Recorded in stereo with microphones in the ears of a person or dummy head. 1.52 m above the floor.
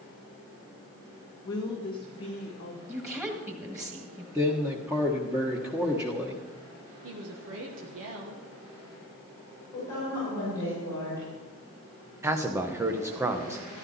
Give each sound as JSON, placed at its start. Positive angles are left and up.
{"t": 1.4, "sound": "a woman speaking", "side_deg": 20, "distance_m": 2.5}
{"t": 2.9, "sound": "a woman speaking", "side_deg": -10, "distance_m": 2.0}
{"t": 4.3, "sound": "a man speaking", "side_deg": -10, "distance_m": 1.3}
{"t": 7.0, "sound": "a woman speaking", "side_deg": -80, "distance_m": 1.4}
{"t": 9.7, "sound": "a woman speaking", "side_deg": 15, "distance_m": 5.5}
{"t": 12.2, "sound": "a man speaking", "side_deg": -15, "distance_m": 1.1}